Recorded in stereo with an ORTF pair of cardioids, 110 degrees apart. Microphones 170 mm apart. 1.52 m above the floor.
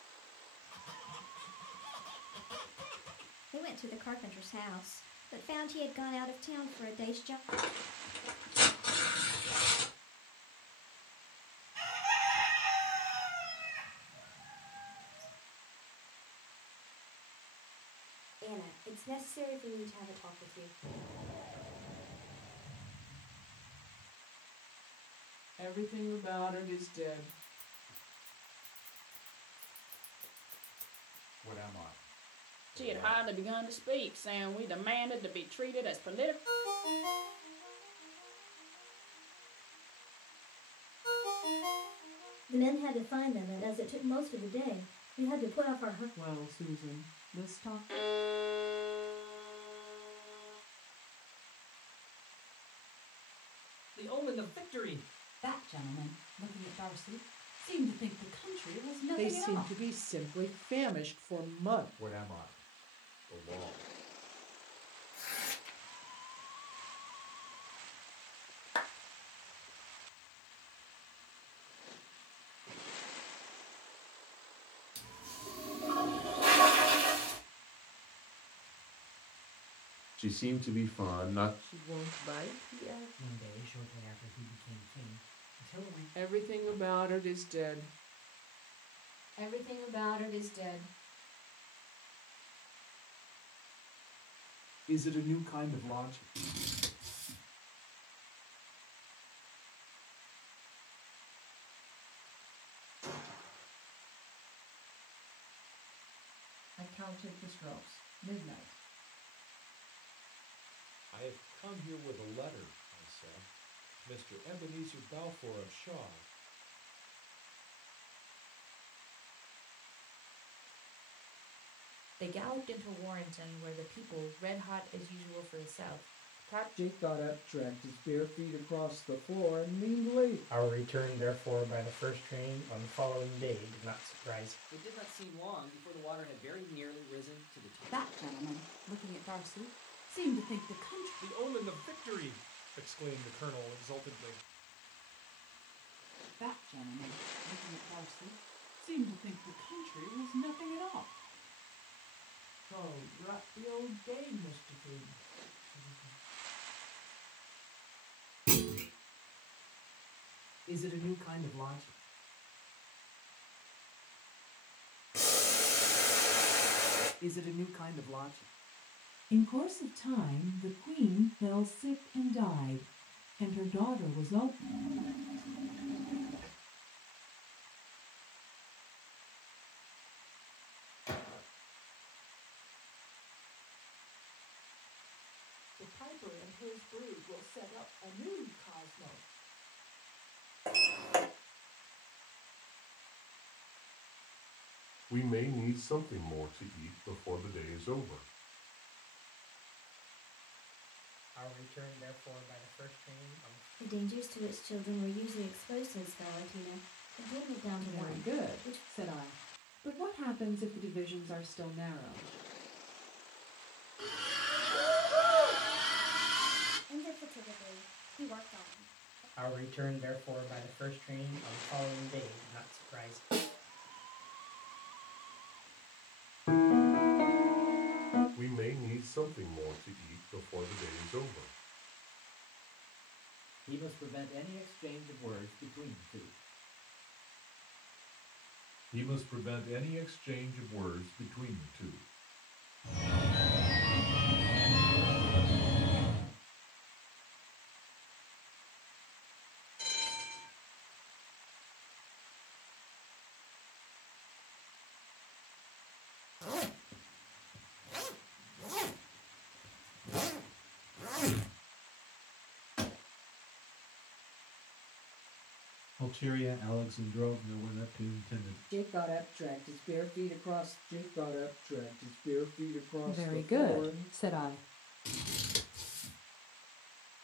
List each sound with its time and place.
0.7 s a squeak: 10° left, 1.2 m
3.5 s a woman speaking: 60° left, 0.6 m
7.5 s tearing paper: 30° left, 0.8 m
11.8 s a bird: 20° right, 1.4 m
18.4 s a woman speaking: 15° right, 1.1 m
20.8 s an explosion: 40° left, 1.4 m
25.6 s a woman speaking: 40° left, 1.4 m
27.3 s scissors: 20° right, 1.3 m
31.4 s a man speaking: 45° left, 1.2 m
32.8 s a woman speaking: 35° right, 0.5 m
36.5 s a ringtone: 30° left, 1.4 m
42.5 s a woman speaking: 45° left, 1.1 m
46.2 s a woman speaking: 15° left, 0.6 m
47.9 s a violin: straight ahead, 0.6 m
54.0 s a man speaking: 40° left, 1.2 m
55.4 s a woman speaking: 35° left, 1.5 m
59.2 s a woman speaking: 40° right, 0.5 m
62.0 s a man speaking: 5° right, 1.1 m
65.1 s tearing paper: 55° left, 0.6 m
68.8 s a clap: 30° left, 0.8 m
75.0 s a toilet flushing: 35° right, 0.9 m
80.2 s a man speaking: 10° left, 0.8 m
81.6 s a woman speaking: 15° right, 0.6 m
83.2 s a man speaking: 40° left, 1.3 m
86.2 s a woman speaking: 55° right, 0.6 m
89.4 s a woman speaking: 40° left, 1.4 m
94.9 s a man speaking: 35° left, 0.9 m
96.3 s scissors: 40° right, 1.1 m
103.0 s a gunshot: 15° right, 0.5 m
106.8 s a woman speaking: 25° right, 1.4 m
111.1 s a man speaking: 45° right, 0.7 m
122.2 s a woman speaking: 55° right, 0.6 m
126.8 s a woman speaking: 45° left, 0.6 m
130.5 s a man speaking: 25° right, 1.2 m
134.7 s a man speaking: 55° left, 0.8 m
137.9 s a woman speaking: 15° left, 0.6 m
141.2 s a man speaking: 65° right, 0.6 m
146.4 s a woman speaking: 45° right, 0.9 m
152.7 s a woman speaking: 40° left, 1.5 m
158.5 s a clunk: 55° right, 0.5 m
160.7 s a man speaking: 25° left, 1.2 m
165.1 s boiling: 15° left, 0.7 m
167.2 s a man speaking: 10° left, 0.5 m
169.3 s a woman speaking: 40° left, 1.6 m
174.6 s a splash: 70° right, 0.7 m
181.1 s a gunshot: 20° left, 1.1 m
185.8 s a woman speaking: 30° left, 1.2 m
190.7 s a sliding door: 20° right, 0.6 m
195.1 s a man speaking: 30° left, 1.2 m
201.3 s a man speaking: straight ahead, 1.2 m
203.8 s a woman speaking: 65° left, 1.0 m
207.8 s a woman speaking: 10° right, 0.8 m
214.0 s a splash: straight ahead, 0.9 m
216.9 s a woman speaking: straight ahead, 0.8 m
219.4 s a man speaking: 5° left, 1.3 m
223.3 s a snare drum: 30° right, 1.0 m
226.5 s a piano: 40° left, 0.7 m
228.4 s a man speaking: 15° right, 1.1 m
233.7 s a man speaking: 35° left, 0.8 m
238.9 s a man speaking: straight ahead, 1.2 m
242.8 s a phone ringing: 45° left, 1.3 m
249.8 s a bell: 10° right, 1.2 m
256.4 s a zipper: straight ahead, 0.5 m
262.8 s a pop: 5° left, 0.9 m
266.0 s a man speaking: 40° left, 1.5 m
268.7 s a woman speaking: 10° right, 0.7 m
270.9 s a woman speaking: 20° left, 0.8 m
273.1 s a woman speaking: 25° left, 0.6 m
275.1 s scissors: 50° left, 1.0 m